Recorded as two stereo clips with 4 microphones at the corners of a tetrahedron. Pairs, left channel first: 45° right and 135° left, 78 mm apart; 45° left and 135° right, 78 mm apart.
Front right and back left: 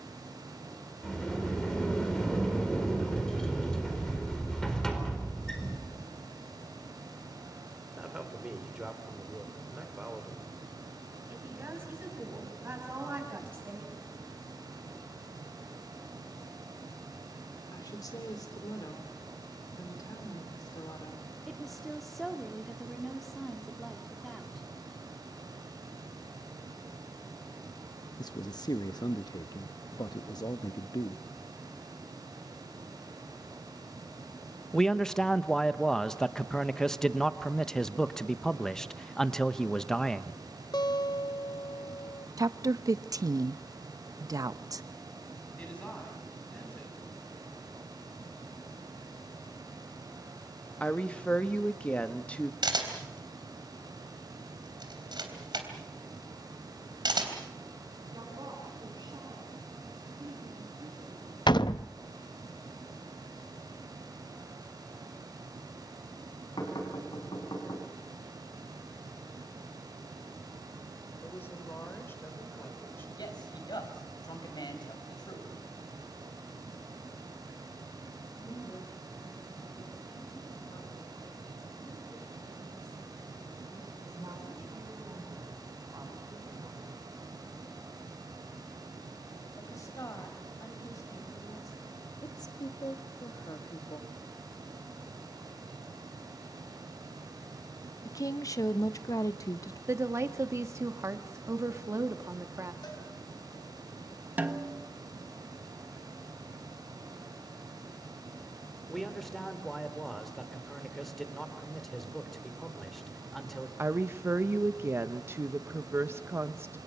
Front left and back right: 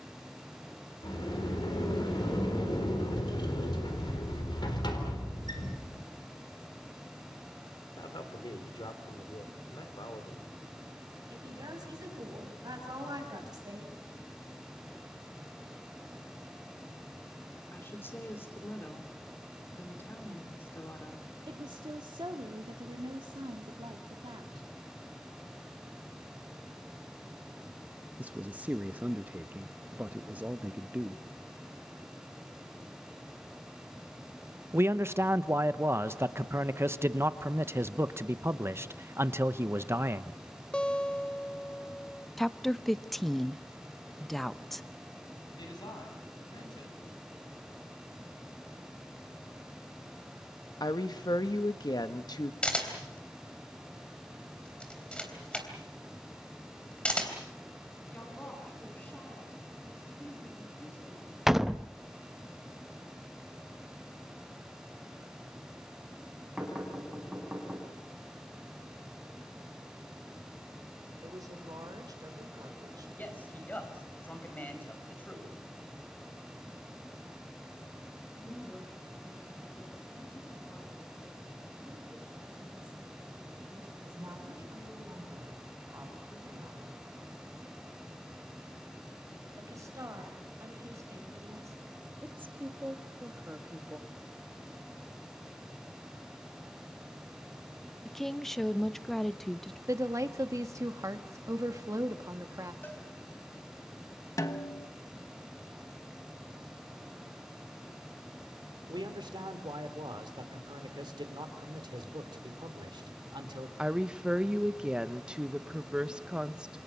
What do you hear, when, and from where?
1.0 s a sliding door: 35° left, 4 m
8.0 s a man speaking: 60° left, 3 m
11.3 s a woman speaking: 160° right, 6 m
17.7 s a woman speaking: 15° right, 3 m
21.5 s a woman speaking: 130° right, 1.6 m
28.2 s a man speaking: 65° right, 0.7 m
34.7 s a man speaking: 120° right, 0.9 m
40.7 s a guitar: 30° right, 0.6 m
42.4 s a woman speaking: 135° left, 0.6 m
45.6 s a man speaking: 25° left, 7.5 m
50.8 s a woman speaking: 25° left, 1.1 m
52.6 s a camera shutter: 120° left, 3.5 m
58.1 s a woman speaking: 115° left, 7.5 m
61.5 s a door slam: 50° right, 0.5 m
66.6 s knocking: 60° right, 4.5 m
71.2 s a woman speaking: 105° right, 4.5 m
73.2 s a man speaking: 25° right, 4 m
78.4 s a woman speaking: 15° right, 9 m
84.1 s a woman speaking: 170° left, 7 m
89.6 s a woman speaking: 90° right, 4.5 m
92.2 s a woman speaking: 70° right, 1.5 m
98.0 s a woman speaking: 40° right, 0.7 m
99.9 s a woman speaking: straight behind, 1.4 m
102.8 s a cowbell: 20° right, 4.5 m
104.4 s a snare drum: 75° left, 1.2 m
108.9 s a man speaking: 130° right, 2.5 m
113.8 s a woman speaking: 155° left, 0.8 m